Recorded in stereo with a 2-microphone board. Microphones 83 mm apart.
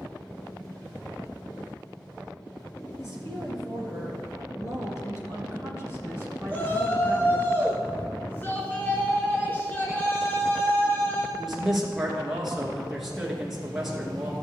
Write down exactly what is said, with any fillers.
His feeling for her lulled into unconsciousness by the Sophie! Sugar! It was in this apartment also that there stood against the western wall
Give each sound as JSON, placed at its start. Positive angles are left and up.
{"t": 3.0, "sound": "a woman speaking", "side_deg": 40, "distance_m": 2.5}
{"t": 6.5, "sound": "a shout", "side_deg": 25, "distance_m": 1.9}
{"t": 11.4, "sound": "a man speaking", "side_deg": -5, "distance_m": 2.0}